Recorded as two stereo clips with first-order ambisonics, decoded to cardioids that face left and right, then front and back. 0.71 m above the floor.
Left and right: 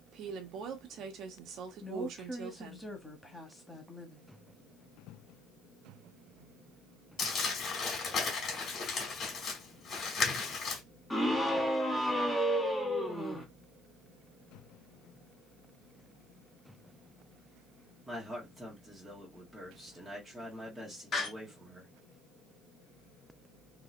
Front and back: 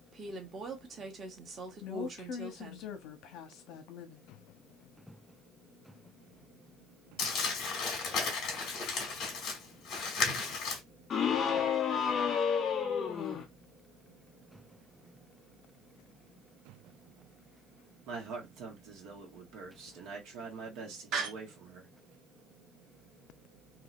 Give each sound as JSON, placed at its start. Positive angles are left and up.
{"t": 0.1, "sound": "a woman speaking", "azimuth_deg": -120, "distance_m": 1.1}
{"t": 1.8, "sound": "a woman speaking", "azimuth_deg": 0, "distance_m": 1.1}
{"t": 7.2, "sound": "crumpling", "azimuth_deg": 40, "distance_m": 2.5}
{"t": 11.1, "sound": "a scream", "azimuth_deg": 10, "distance_m": 0.6}
{"t": 18.1, "sound": "a man speaking", "azimuth_deg": 180, "distance_m": 1.7}
{"t": 21.1, "sound": "a door slam", "azimuth_deg": 145, "distance_m": 1.0}